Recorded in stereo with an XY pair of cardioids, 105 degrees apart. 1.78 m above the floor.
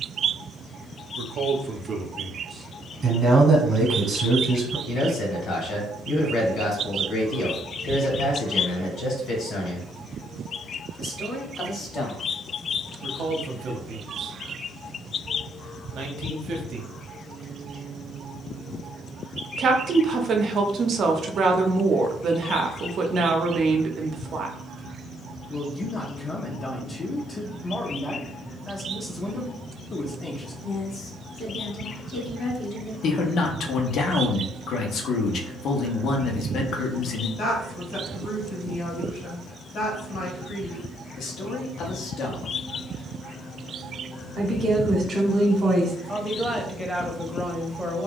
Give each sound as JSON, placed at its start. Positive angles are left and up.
{"t": 1.1, "sound": "a man speaking", "azimuth_deg": -65, "distance_m": 0.7}
{"t": 3.0, "sound": "a man speaking", "azimuth_deg": -35, "distance_m": 1.1}
{"t": 4.9, "sound": "a man speaking", "azimuth_deg": 65, "distance_m": 1.3}
{"t": 11.0, "sound": "a man speaking", "azimuth_deg": 45, "distance_m": 1.1}
{"t": 13.0, "sound": "a man speaking", "azimuth_deg": -65, "distance_m": 0.8}
{"t": 19.6, "sound": "a woman speaking", "azimuth_deg": -50, "distance_m": 0.7}
{"t": 25.5, "sound": "a man speaking", "azimuth_deg": 45, "distance_m": 0.7}
{"t": 30.6, "sound": "a woman speaking", "azimuth_deg": 50, "distance_m": 1.3}
{"t": 33.0, "sound": "a man speaking", "azimuth_deg": 65, "distance_m": 0.7}
{"t": 37.4, "sound": "a woman speaking", "azimuth_deg": 60, "distance_m": 1.3}
{"t": 41.2, "sound": "a man speaking", "azimuth_deg": 65, "distance_m": 0.7}
{"t": 44.4, "sound": "a woman speaking", "azimuth_deg": -50, "distance_m": 1.0}
{"t": 46.1, "sound": "a woman speaking", "azimuth_deg": 5, "distance_m": 0.8}